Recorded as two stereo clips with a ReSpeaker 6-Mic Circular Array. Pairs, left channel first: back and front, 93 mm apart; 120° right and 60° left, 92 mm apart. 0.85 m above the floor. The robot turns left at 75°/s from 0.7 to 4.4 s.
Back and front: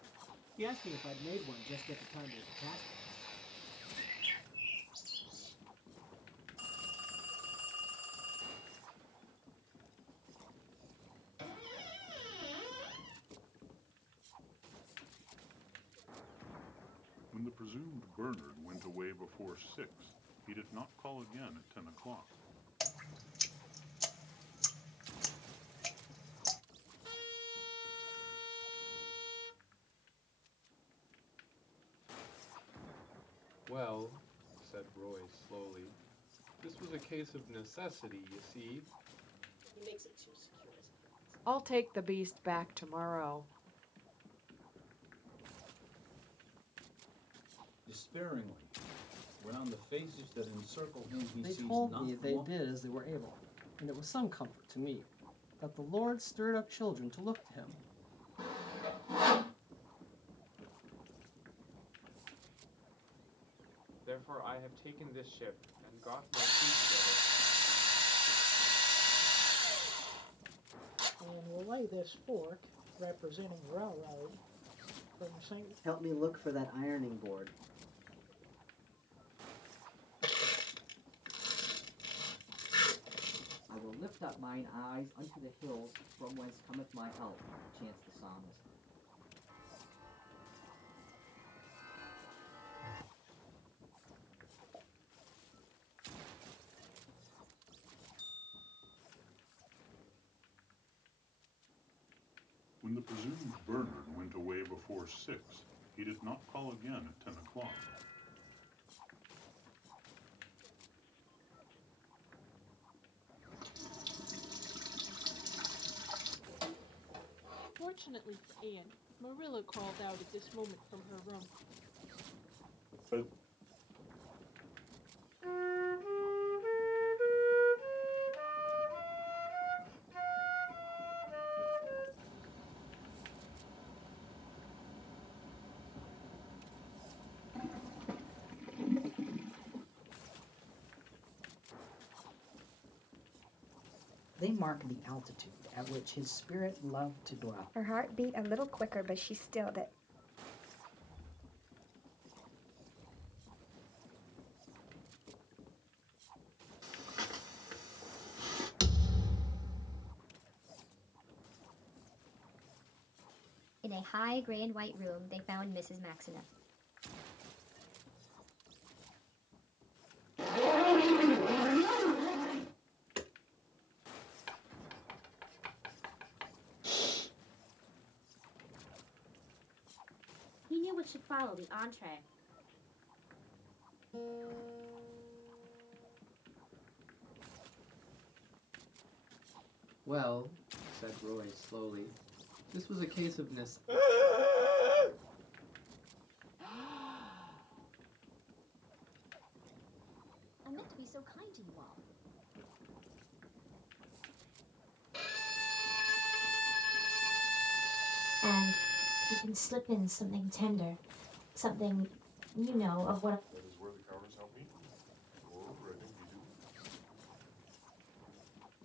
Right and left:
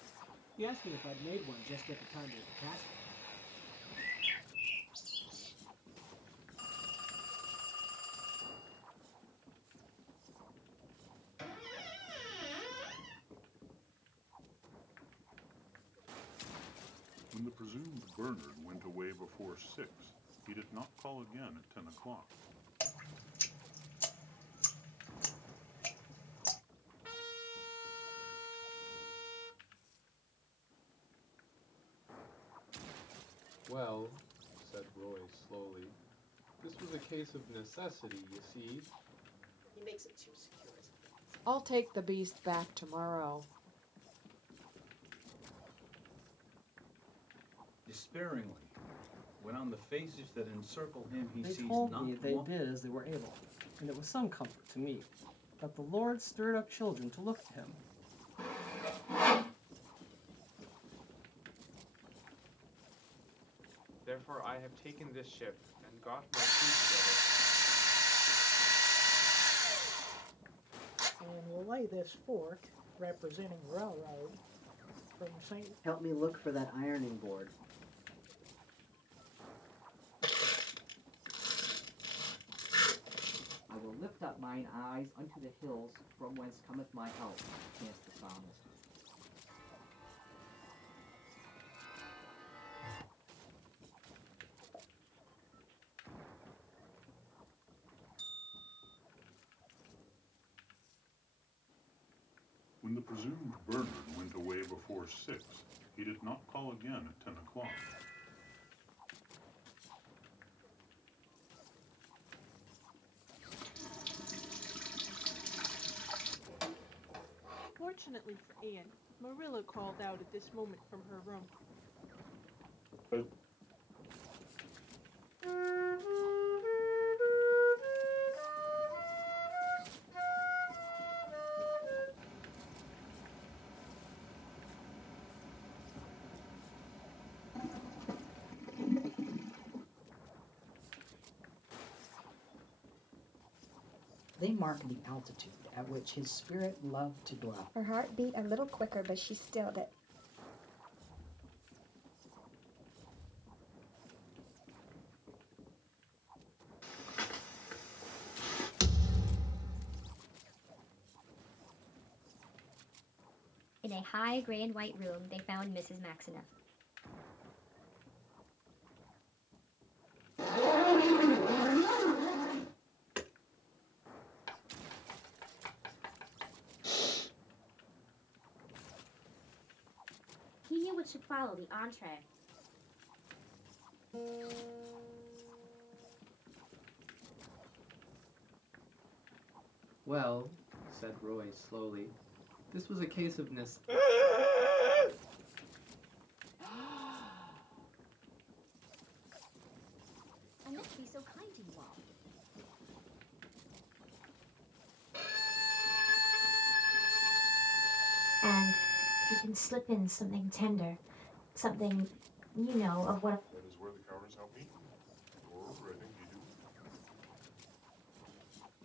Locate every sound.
0.6 s a man speaking: 85° right, 1.3 m; by 3.0 s 100° left, 1.3 m
4.0 s a bird: 5° right, 1.6 m; by 5.5 s 40° right, 1.6 m
6.6 s a phone ringing: 50° right, 2.5 m
11.4 s a squeak: 30° right, 2.5 m
17.3 s a man speaking: 50° left, 0.6 m
22.8 s dripping: 95° right, 0.7 m
27.0 s a trumpet: 5° right, 1.2 m
33.7 s a man speaking: 80° right, 1.6 m
39.8 s a man speaking: 25° right, 4 m
41.5 s a woman speaking: 70° left, 0.6 m
47.9 s a man speaking: 20° right, 2.5 m
51.4 s a man speaking: 165° right, 1.0 m
58.4 s sawing: 45° right, 3.5 m
64.1 s a man speaking: 30° right, 1.1 m
66.3 s a drill: 10° left, 0.9 m
71.2 s a man speaking: 10° left, 0.7 m
75.8 s a man speaking: 55° right, 1.4 m
80.2 s crushing: 145° right, 1.4 m
83.7 s a man speaking: 10° right, 1.6 m
89.5 s a chime: 40° right, 0.8 m
94.7 s a pop: 55° right, 1.4 m
98.2 s a bell: 40° right, 2.5 m
102.8 s a man speaking: 55° right, 1.6 m
107.6 s a bell: 25° right, 3.5 m
113.4 s a running tap: 40° right, 1.1 m
116.5 s keys jangling: 25° right, 2 m
117.8 s a woman speaking: 175° right, 0.5 m
123.1 s hammering: 60° right, 1.1 m
125.4 s a flute: 75° right, 1.5 m
132.2 s a hiss: 20° right, 1.9 m
137.6 s a toilet flushing: 70° right, 0.8 m
144.4 s a man speaking: 135° right, 1.2 m
147.8 s a woman speaking: 70° left, 0.6 m
151.0 s footsteps: 65° right, 1.3 m; by 153.8 s 35° right, 4.5 m
156.8 s breathing: 50° right, 1.4 m
158.8 s a thud: 25° left, 0.6 m
163.8 s a woman speaking: 55° right, 0.8 m
170.4 s a zipper: 85° right, 1.2 m
173.2 s hammering: 10° right, 1.8 m
174.5 s writing: 70° right, 1.7 m
176.8 s breathing: 150° right, 1.0 m
180.7 s a woman speaking: 60° right, 1.5 m
184.1 s a guitar: 30° right, 4 m
190.1 s a man speaking: 20° left, 1.3 m
193.9 s a scream: 40° right, 2 m
196.6 s a gasp: 70° right, 0.9 m
200.7 s a woman speaking: 10° left, 1.0 m
205.1 s a violin: 95° left, 1.0 m
208.4 s a woman speaking: 50° right, 3 m
213.4 s a man speaking: 35° right, 2.5 m